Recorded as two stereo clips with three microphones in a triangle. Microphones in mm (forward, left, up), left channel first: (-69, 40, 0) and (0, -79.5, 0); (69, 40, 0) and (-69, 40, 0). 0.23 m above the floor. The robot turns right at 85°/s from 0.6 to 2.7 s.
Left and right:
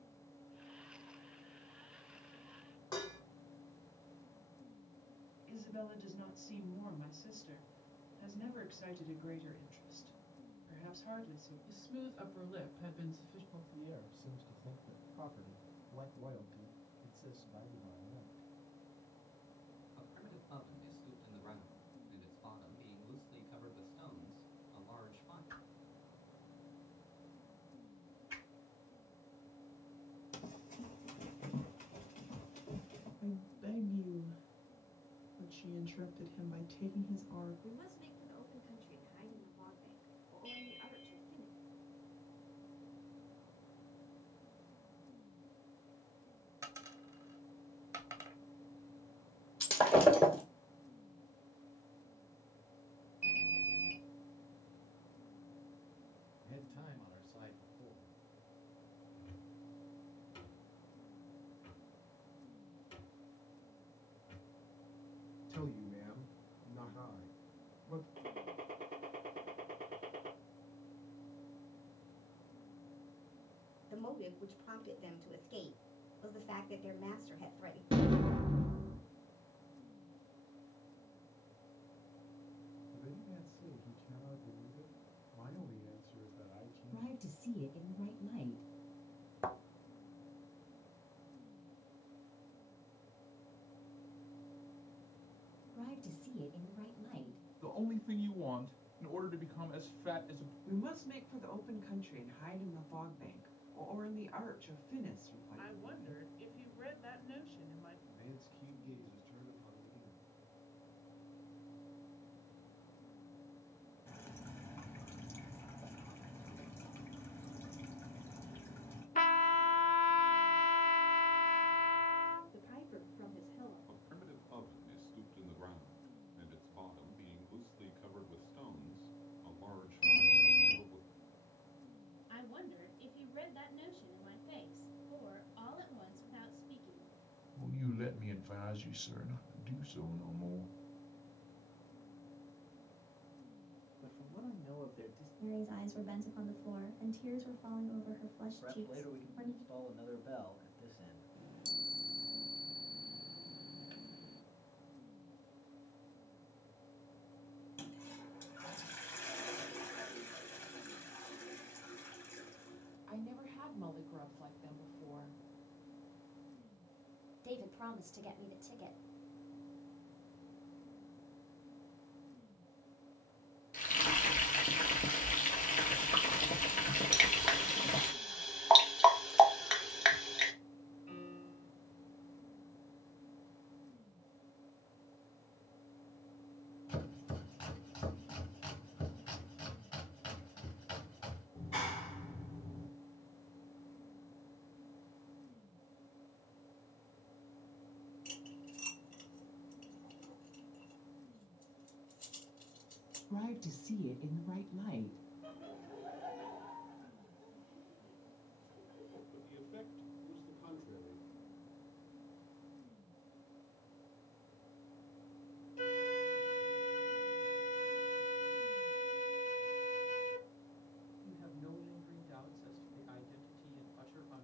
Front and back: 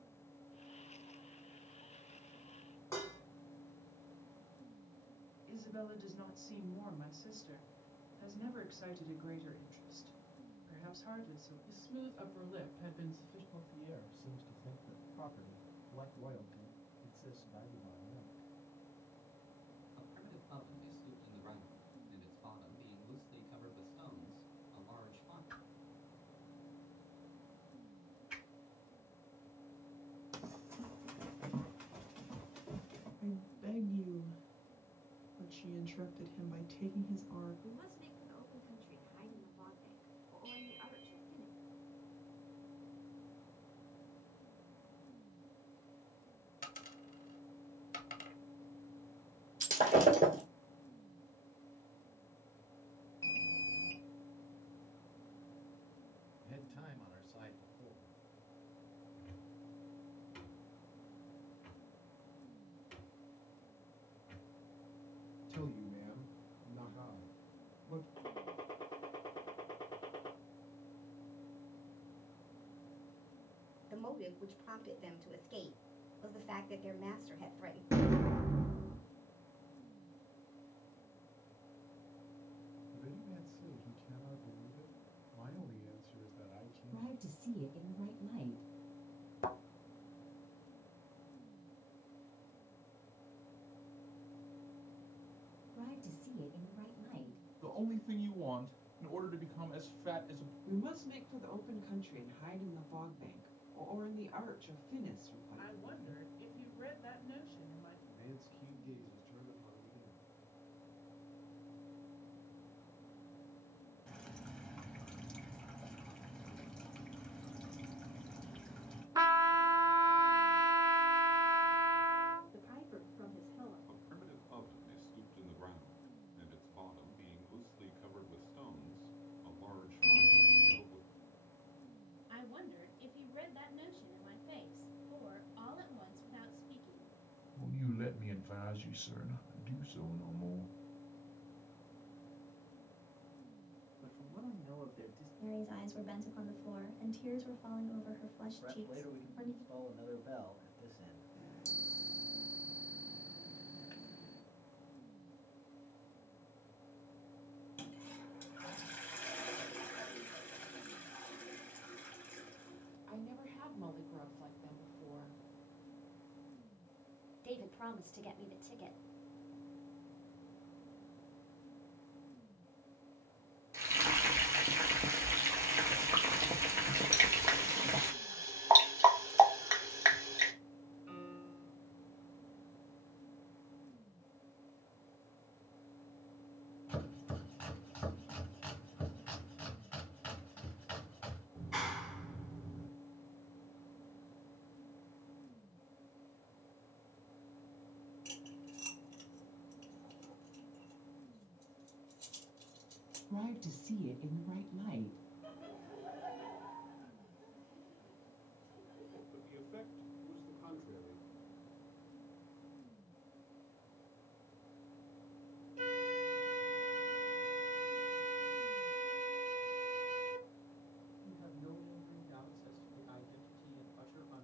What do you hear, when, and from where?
2.9 s dishes clattering: 70° left, 1.4 m
5.5 s a woman speaking: 120° left, 2.5 m
11.7 s a woman speaking: 135° right, 1.7 m
13.5 s a man speaking: 30° right, 1.1 m
20.0 s a man speaking: 145° left, 2 m
25.5 s a whoosh: 100° right, 1.6 m
30.3 s running footsteps: 115° left, 0.5 m; by 33.1 s 95° left, 1.9 m
33.2 s a woman speaking: 85° left, 2.5 m
37.6 s a woman speaking: 100° left, 2 m
40.4 s a bell: 135° left, 2 m
46.6 s a dropped coin: 10° left, 0.7 m
49.6 s breaking glass: 160° right, 1.6 m
53.2 s an alarm: 5° right, 1.2 m
56.4 s a man speaking: 90° left, 1.4 m
59.2 s a cupboard door: 85° left, 2 m
65.5 s a man speaking: 175° right, 1.8 m
68.2 s a gunshot: 55° right, 0.6 m
73.9 s a woman speaking: 100° left, 1.6 m
77.9 s an explosion: 115° right, 0.8 m
82.9 s a man speaking: 80° left, 1.2 m
86.9 s a woman speaking: 140° left, 2 m
89.4 s a thud: 15° left, 0.7 m
95.8 s a woman speaking: 165° right, 0.9 m
97.6 s a man speaking: 130° right, 1.9 m
100.7 s a woman speaking: 165° right, 1.8 m
105.6 s a woman speaking: 35° left, 1.2 m
108.1 s a man speaking: 140° left, 2.0 m
114.1 s dripping: 75° left, 0.8 m
119.2 s a trumpet: 115° left, 0.6 m
122.5 s a woman speaking: 110° left, 2 m
123.9 s a man speaking: 120° right, 1.3 m
130.0 s an alarm: 70° left, 1.7 m
132.3 s a woman speaking: 145° left, 1.5 m
137.6 s a man speaking: 40° left, 1.1 m
144.0 s a man speaking: 110° left, 2 m
145.4 s a woman speaking: 85° right, 1.6 m
148.6 s a man speaking: 170° left, 1.0 m
151.3 s a chime: 50° right, 0.7 m
157.8 s a toilet flushing: 65° left, 0.6 m
163.1 s a woman speaking: 125° right, 1.6 m
167.4 s a woman speaking: 60° right, 1.0 m
173.7 s frying: 110° left, 1.0 m
177.1 s dripping: 140° right, 1.0 m
181.1 s a piano: 105° left, 2.5 m
186.9 s chopping: 75° left, 2.5 m
191.6 s a clap: 90° left, 2 m
198.2 s cutlery clinking: 120° left, 2.5 m
203.3 s a woman speaking: 165° left, 1.2 m
205.4 s laughter: 120° right, 1.2 m
209.3 s a man speaking: 110° left, 2.5 m
215.8 s a flute: 150° left, 0.6 m
221.2 s a woman speaking: 140° right, 1.5 m